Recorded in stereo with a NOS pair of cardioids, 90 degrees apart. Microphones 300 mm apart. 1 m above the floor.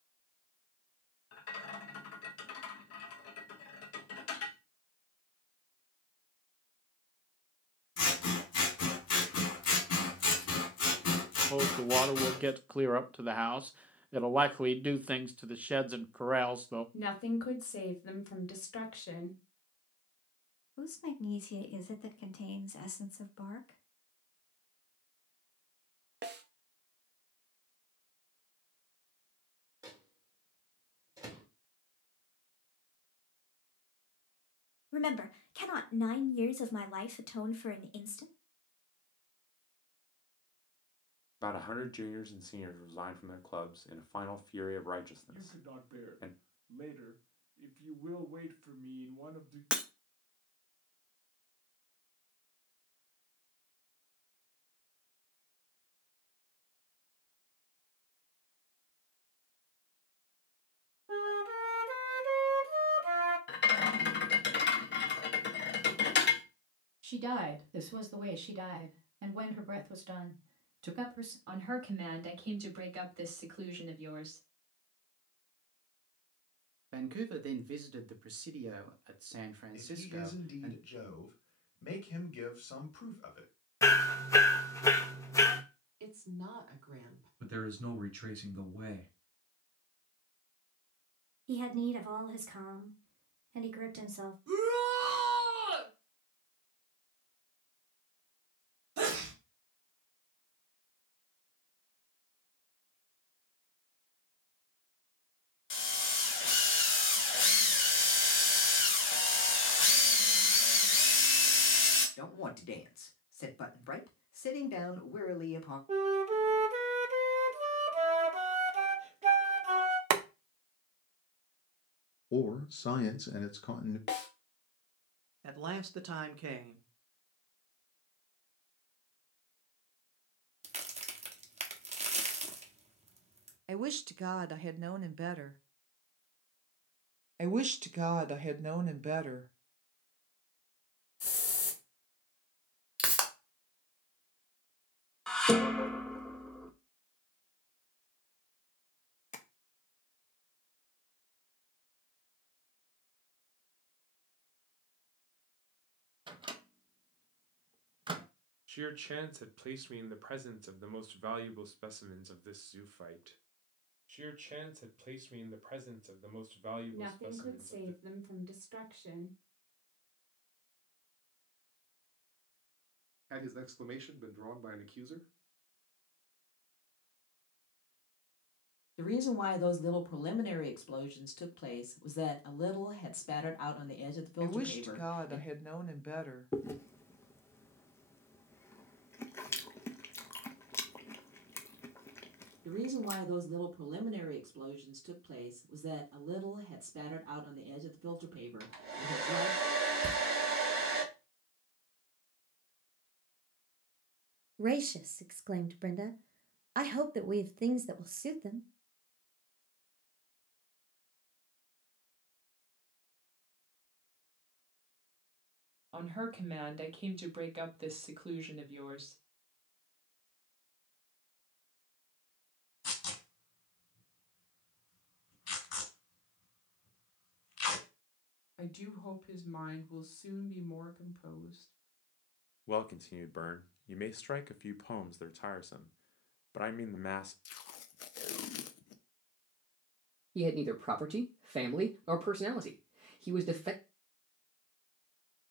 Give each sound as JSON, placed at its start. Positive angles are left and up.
{"t": 1.3, "sound": "a rattle", "azimuth_deg": 55, "distance_m": 0.9}
{"t": 8.0, "sound": "scissors", "azimuth_deg": 55, "distance_m": 1.9}
{"t": 11.5, "sound": "a man speaking", "azimuth_deg": -5, "distance_m": 0.5}
{"t": 16.9, "sound": "a woman speaking", "azimuth_deg": 50, "distance_m": 1.6}
{"t": 20.8, "sound": "a woman speaking", "azimuth_deg": 50, "distance_m": 1.0}
{"t": 26.2, "sound": "a snare drum", "azimuth_deg": -35, "distance_m": 0.7}
{"t": 29.8, "sound": "a microwave", "azimuth_deg": -10, "distance_m": 1.1}
{"t": 34.9, "sound": "a woman speaking", "azimuth_deg": 65, "distance_m": 1.1}
{"t": 41.4, "sound": "a man speaking", "azimuth_deg": 15, "distance_m": 0.9}
{"t": 45.3, "sound": "a man speaking", "azimuth_deg": -65, "distance_m": 1.4}
{"t": 49.7, "sound": "breaking glass", "azimuth_deg": -5, "distance_m": 0.7}
{"t": 61.1, "sound": "a flute", "azimuth_deg": -45, "distance_m": 1.2}
{"t": 63.5, "sound": "a rattle", "azimuth_deg": 35, "distance_m": 0.7}
{"t": 67.0, "sound": "a woman speaking", "azimuth_deg": -60, "distance_m": 1.5}
{"t": 71.5, "sound": "a woman speaking", "azimuth_deg": -65, "distance_m": 2.0}
{"t": 76.9, "sound": "a man speaking", "azimuth_deg": -50, "distance_m": 1.1}
{"t": 79.7, "sound": "a man speaking", "azimuth_deg": 55, "distance_m": 1.7}
{"t": 83.8, "sound": "hammering", "azimuth_deg": 10, "distance_m": 0.7}
{"t": 86.0, "sound": "a woman speaking", "azimuth_deg": -65, "distance_m": 2.0}
{"t": 87.4, "sound": "a man speaking", "azimuth_deg": -50, "distance_m": 2.5}
{"t": 91.5, "sound": "a woman speaking", "azimuth_deg": -70, "distance_m": 1.8}
{"t": 94.5, "sound": "a shout", "azimuth_deg": -60, "distance_m": 2.0}
{"t": 99.0, "sound": "a sneeze", "azimuth_deg": -70, "distance_m": 2.0}
{"t": 105.7, "sound": "a drill", "azimuth_deg": 40, "distance_m": 1.3}
{"t": 112.2, "sound": "a man speaking", "azimuth_deg": 65, "distance_m": 1.4}
{"t": 115.9, "sound": "a flute", "azimuth_deg": -25, "distance_m": 0.7}
{"t": 120.1, "sound": "boiling", "azimuth_deg": -65, "distance_m": 0.7}
{"t": 122.3, "sound": "a man speaking", "azimuth_deg": 35, "distance_m": 0.6}
{"t": 124.1, "sound": "a snare drum", "azimuth_deg": 35, "distance_m": 1.1}
{"t": 125.4, "sound": "a man speaking", "azimuth_deg": -60, "distance_m": 0.8}
{"t": 130.6, "sound": "a crack", "azimuth_deg": -25, "distance_m": 1.0}
{"t": 133.7, "sound": "a woman speaking", "azimuth_deg": -50, "distance_m": 0.5}
{"t": 137.4, "sound": "a woman speaking", "azimuth_deg": -25, "distance_m": 0.7}
{"t": 141.2, "sound": "a hiss", "azimuth_deg": 50, "distance_m": 1.5}
{"t": 143.0, "sound": "a pop", "azimuth_deg": -5, "distance_m": 1.2}
{"t": 145.3, "sound": "dishes clattering", "azimuth_deg": 0, "distance_m": 0.7}
{"t": 149.3, "sound": "tapping", "azimuth_deg": 25, "distance_m": 0.6}
{"t": 156.3, "sound": "a microwave", "azimuth_deg": -15, "distance_m": 0.6}
{"t": 158.7, "sound": "a man speaking", "azimuth_deg": -55, "distance_m": 0.8}
{"t": 164.1, "sound": "a man speaking", "azimuth_deg": -25, "distance_m": 1.3}
{"t": 166.9, "sound": "a woman speaking", "azimuth_deg": -65, "distance_m": 1.9}
{"t": 173.3, "sound": "a man speaking", "azimuth_deg": -45, "distance_m": 1.3}
{"t": 179.0, "sound": "a woman speaking", "azimuth_deg": 70, "distance_m": 1.3}
{"t": 184.4, "sound": "a woman speaking", "azimuth_deg": 5, "distance_m": 0.7}
{"t": 186.5, "sound": "chewing", "azimuth_deg": 10, "distance_m": 0.6}
{"t": 192.7, "sound": "a woman speaking", "azimuth_deg": -45, "distance_m": 2.0}
{"t": 198.6, "sound": "a hair dryer", "azimuth_deg": -45, "distance_m": 1.7}
{"t": 200.0, "sound": "a door slam", "azimuth_deg": -20, "distance_m": 0.6}
{"t": 204.6, "sound": "a woman speaking", "azimuth_deg": -30, "distance_m": 0.7}
{"t": 215.9, "sound": "a woman speaking", "azimuth_deg": -20, "distance_m": 1.3}
{"t": 222.8, "sound": "tearing paper", "azimuth_deg": 55, "distance_m": 1.9}
{"t": 228.6, "sound": "a woman speaking", "azimuth_deg": 70, "distance_m": 1.4}
{"t": 232.7, "sound": "a man speaking", "azimuth_deg": 35, "distance_m": 0.6}
{"t": 237.4, "sound": "tape being pulled", "azimuth_deg": 55, "distance_m": 0.5}
{"t": 240.3, "sound": "a man speaking", "azimuth_deg": -20, "distance_m": 0.7}